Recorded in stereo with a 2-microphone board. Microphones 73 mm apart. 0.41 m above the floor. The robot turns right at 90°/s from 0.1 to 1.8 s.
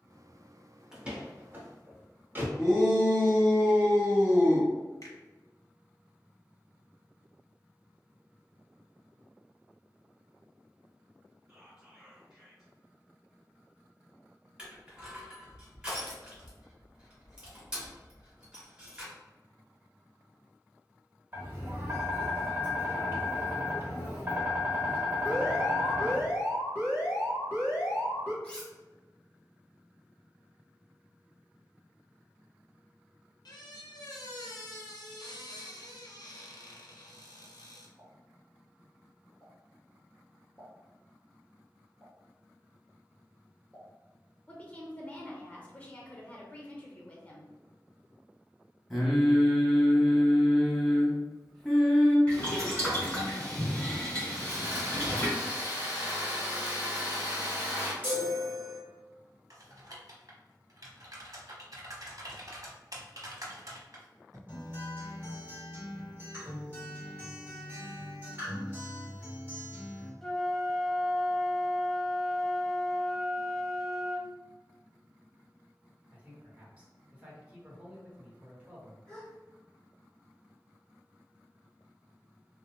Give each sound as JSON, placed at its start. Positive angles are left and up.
{"t": 0.9, "sound": "a door slam", "side_deg": -5, "distance_m": 0.7}
{"t": 2.6, "sound": "a shout", "side_deg": -5, "distance_m": 1.3}
{"t": 5.0, "sound": "a finger snap", "side_deg": 50, "distance_m": 1.1}
{"t": 11.5, "sound": "whispering", "side_deg": -5, "distance_m": 1.8}
{"t": 14.6, "sound": "crushing", "side_deg": -10, "distance_m": 1.9}
{"t": 21.3, "sound": "tapping", "side_deg": -30, "distance_m": 1.1}
{"t": 25.2, "sound": "an alarm", "side_deg": -35, "distance_m": 1.6}
{"t": 28.4, "sound": "cutlery clinking", "side_deg": 10, "distance_m": 1.3}
{"t": 33.5, "sound": "a squeak", "side_deg": 60, "distance_m": 0.6}
{"t": 38.0, "sound": "a pop", "side_deg": -15, "distance_m": 1.3}
{"t": 44.5, "sound": "a woman speaking", "side_deg": 20, "distance_m": 0.9}
{"t": 48.9, "sound": "singing", "side_deg": 0, "distance_m": 0.8}
{"t": 52.3, "sound": "boiling", "side_deg": 15, "distance_m": 1.7}
{"t": 54.3, "sound": "sawing", "side_deg": -20, "distance_m": 1.5}
{"t": 58.0, "sound": "a chime", "side_deg": -20, "distance_m": 1.6}
{"t": 59.5, "sound": "typing on a keyboard", "side_deg": -55, "distance_m": 0.6}
{"t": 64.5, "sound": "a guitar", "side_deg": -30, "distance_m": 1.5}
{"t": 70.2, "sound": "a flute", "side_deg": 0, "distance_m": 0.5}
{"t": 76.1, "sound": "a man speaking", "side_deg": -20, "distance_m": 1.0}
{"t": 79.1, "sound": "a gasp", "side_deg": 10, "distance_m": 1.2}